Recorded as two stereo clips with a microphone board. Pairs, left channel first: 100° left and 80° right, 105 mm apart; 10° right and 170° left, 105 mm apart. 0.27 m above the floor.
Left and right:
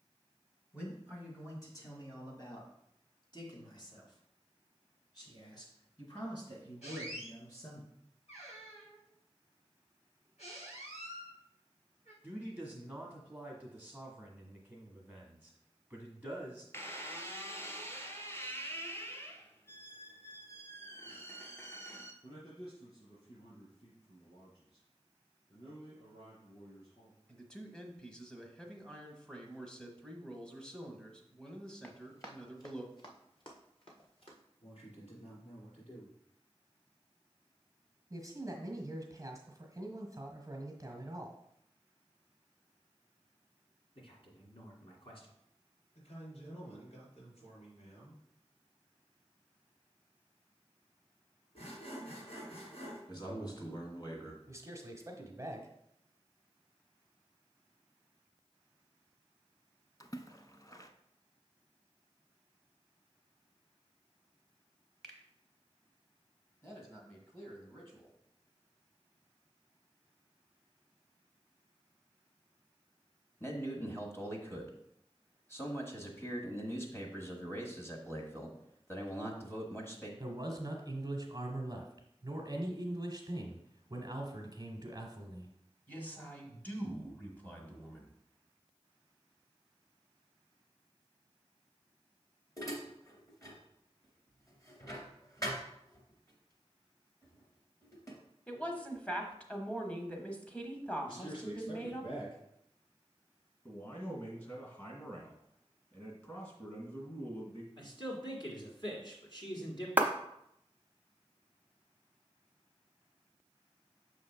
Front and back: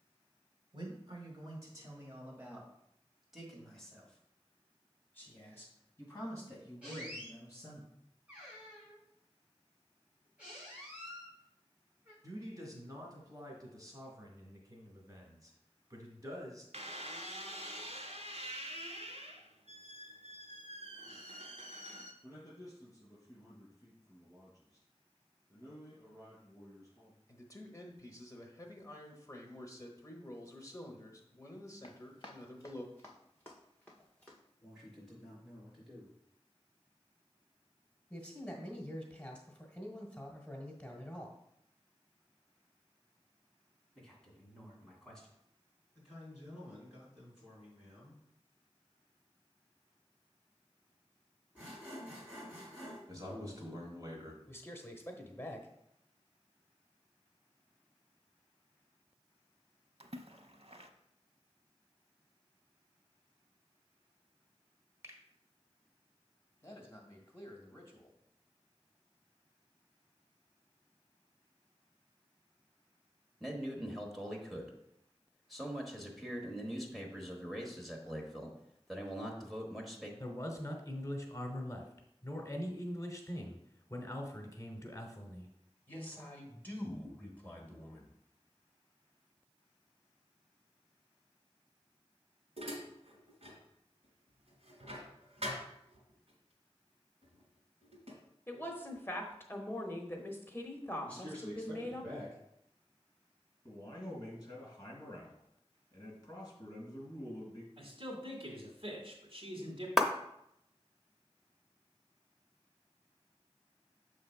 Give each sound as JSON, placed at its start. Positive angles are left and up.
{"t": 0.7, "sound": "a man speaking", "azimuth_deg": 155, "distance_m": 1.8}
{"t": 6.8, "sound": "a squeak", "azimuth_deg": 90, "distance_m": 4.0}
{"t": 12.2, "sound": "a man speaking", "azimuth_deg": -160, "distance_m": 1.4}
{"t": 16.7, "sound": "a squeak", "azimuth_deg": 165, "distance_m": 0.9}
{"t": 22.2, "sound": "a man speaking", "azimuth_deg": 50, "distance_m": 4.0}
{"t": 27.3, "sound": "a man speaking", "azimuth_deg": 20, "distance_m": 1.1}
{"t": 31.8, "sound": "running footsteps", "azimuth_deg": 30, "distance_m": 1.3}
{"t": 34.6, "sound": "a man speaking", "azimuth_deg": 80, "distance_m": 4.0}
{"t": 38.1, "sound": "a man speaking", "azimuth_deg": -75, "distance_m": 1.4}
{"t": 44.0, "sound": "a man speaking", "azimuth_deg": 75, "distance_m": 2.0}
{"t": 46.0, "sound": "a man speaking", "azimuth_deg": 85, "distance_m": 4.0}
{"t": 51.5, "sound": "sawing", "azimuth_deg": 95, "distance_m": 3.5}
{"t": 53.1, "sound": "a man speaking", "azimuth_deg": 125, "distance_m": 1.9}
{"t": 54.5, "sound": "a man speaking", "azimuth_deg": -60, "distance_m": 1.0}
{"t": 60.0, "sound": "a splash", "azimuth_deg": 150, "distance_m": 0.5}
{"t": 65.0, "sound": "a finger snap", "azimuth_deg": -175, "distance_m": 1.2}
{"t": 66.6, "sound": "a man speaking", "azimuth_deg": 45, "distance_m": 2.0}
{"t": 73.4, "sound": "a man speaking", "azimuth_deg": 80, "distance_m": 1.2}
{"t": 80.2, "sound": "a man speaking", "azimuth_deg": -55, "distance_m": 1.1}
{"t": 85.9, "sound": "a man speaking", "azimuth_deg": 45, "distance_m": 1.6}
{"t": 92.6, "sound": "dishes clattering", "azimuth_deg": 155, "distance_m": 2.0}
{"t": 98.5, "sound": "a woman speaking", "azimuth_deg": 35, "distance_m": 1.0}
{"t": 101.0, "sound": "a man speaking", "azimuth_deg": 65, "distance_m": 3.5}
{"t": 103.7, "sound": "a man speaking", "azimuth_deg": 40, "distance_m": 2.0}
{"t": 107.8, "sound": "a man speaking", "azimuth_deg": 140, "distance_m": 2.0}
{"t": 110.0, "sound": "a clap", "azimuth_deg": -105, "distance_m": 0.7}